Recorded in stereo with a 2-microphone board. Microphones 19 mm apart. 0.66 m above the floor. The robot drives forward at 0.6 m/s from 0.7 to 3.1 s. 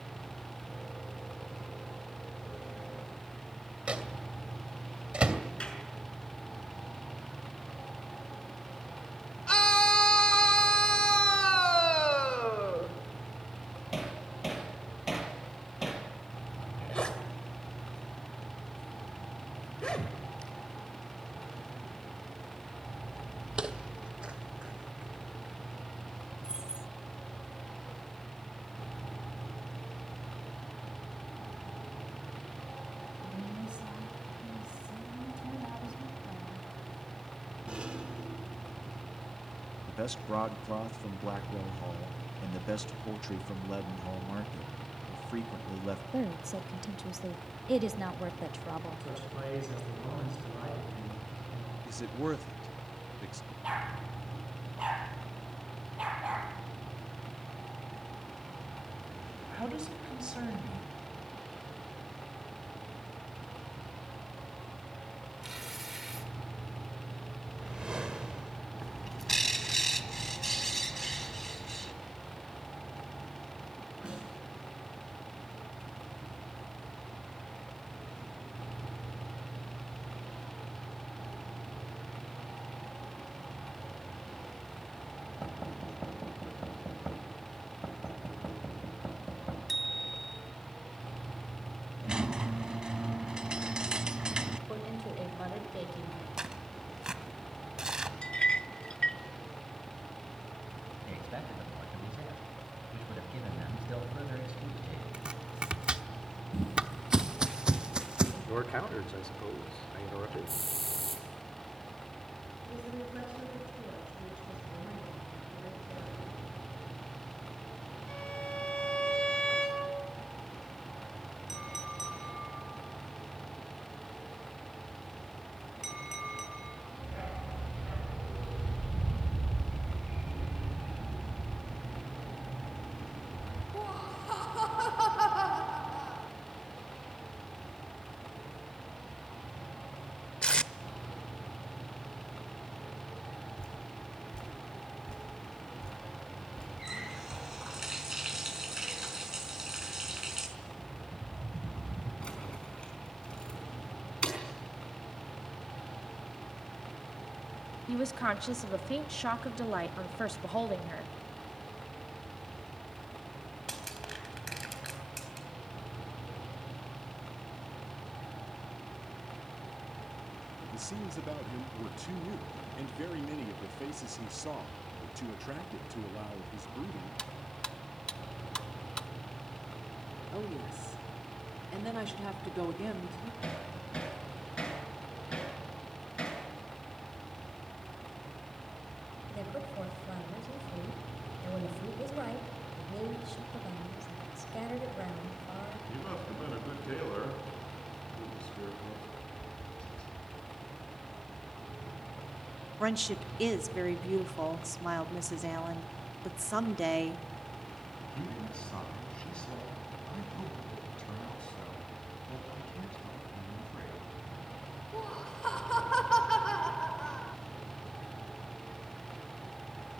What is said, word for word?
Best broadcloth from Blackwell Hall and the best poultry from Leadenhall Market were frequently left. Third said contemptuously, "It is not worth the trouble." Such plays as the Romans delighted in. Is it worth it? Ex How does it concern me? Your counters, I suppose. I interrupted. He was conscious of a faint shock of delight on first beholding her. The scenes about him were too new, and very many of the faces he saw were too attractive to allow of his brooding. Oh yes, and then I should have to go again too. Put forth flowers and fruit, and when the fruit was ripe, the wind shook the boughs and scattered it round far. He must have been a good tailor. Friendship is very beautiful, smiled Missus Allen, but someday. Even the sun, she said, I hope it will turn out so, but I can't help being afraid.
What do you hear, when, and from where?
3.9 s a microwave: 75° right (ahead or behind), 2.5 m
5.6 s a clap: 55° left (ahead or behind), 7 m
9.5 s a scream: 65° left (ahead or behind), 2.5 m
13.9 s hammering: 10° right (ahead or behind), 5 m
16.6 s a zipper: 55° left (ahead or behind), 3 m
22.8 s footsteps: 10° right (ahead or behind), 1.4 m; by 26.3 s 50° right (ahead or behind), 4.5 m
26.4 s keys jangling: 40° right (ahead or behind), 1.0 m
33.2 s a woman speaking: 60° right (ahead or behind), 3.5 m
37.7 s a rattle: 65° right (ahead or behind), 1.2 m
39.9 s a man speaking: 20° left (ahead or behind), 1.1 m
46.1 s a woman speaking: 25° right (ahead or behind), 0.8 m
49.0 s a man speaking: 25° right (ahead or behind), 9.5 m
51.9 s a man speaking: 5° left (ahead or behind), 0.6 m
53.6 s a dog barking: 65° right (ahead or behind), 6.5 m
59.5 s a man speaking: 50° right (ahead or behind), 3.5 m
65.4 s tearing paper: 10° right (ahead or behind), 2.5 m
67.5 s a whoosh: 55° right (ahead or behind), 2 m
68.8 s a bird: 20° left (ahead or behind), 1.3 m
74.0 s a snare drum: 65° right (ahead or behind), 9.5 m
85.4 s knocking: 35° right (ahead or behind), 4 m
89.7 s a bicycle bell: centre (ahead or behind), 3 m
92.0 s a squeak: 50° right (ahead or behind), 0.8 m
94.7 s a woman speaking: 10° left (ahead or behind), 3.5 m
96.4 s tearing paper: 45° right (ahead or behind), 1.1 m
98.2 s a clink: 65° left (ahead or behind), 0.7 m
101.0 s a man speaking: 80° right, 3.5 m
105.1 s chopping: 65° right (ahead or behind), 1.1 m
106.5 s footsteps: 20° right (ahead or behind), 1.3 m; by 108.3 s 50° right (ahead or behind), 2.0 m
108.5 s a man speaking: 45° left (ahead or behind), 1.5 m
110.5 s a hiss: 10° left (ahead or behind), 5.5 m
112.7 s a woman speaking: 75° right (ahead or behind), 9.5 m
118.1 s a violin: 75° left (ahead or behind), 7 m
121.5 s a clink: 10° right (ahead or behind), 9.5 m
127.0 s a dog barking: 70° right (ahead or behind), 4.5 m
133.7 s laughter: 10° left (ahead or behind), 2 m
140.4 s tape being pulled: 65° left (ahead or behind), 0.6 m
143.6 s dripping: 45° left (ahead or behind), 8 m
146.8 s a running tap: 30° right (ahead or behind), 5 m
150.6 s a rattle: 60° right (ahead or behind), 7 m
152.2 s keys jangling: 65° left (ahead or behind), 5 m
157.9 s a woman speaking: 10° left (ahead or behind), 0.8 m
163.7 s crushing: 15° left (ahead or behind), 4 m
170.6 s a man speaking: 15° right (ahead or behind), 0.9 m
177.2 s cutlery clinking: 40° left (ahead or behind), 0.7 m
180.3 s a woman speaking: 30° right (ahead or behind), 1.2 m
183.4 s hammering: 60° left (ahead or behind), 8.5 m
189.3 s a woman speaking: centre (ahead or behind), 4 m
195.9 s a man speaking: 70° left (ahead or behind), 7.5 m
199.2 s tapping: 60° left (ahead or behind), 1.9 m
202.8 s a woman speaking: centre (ahead or behind), 1.0 m
208.1 s a man speaking: 60° left (ahead or behind), 5 m
214.9 s laughter: 40° left (ahead or behind), 2 m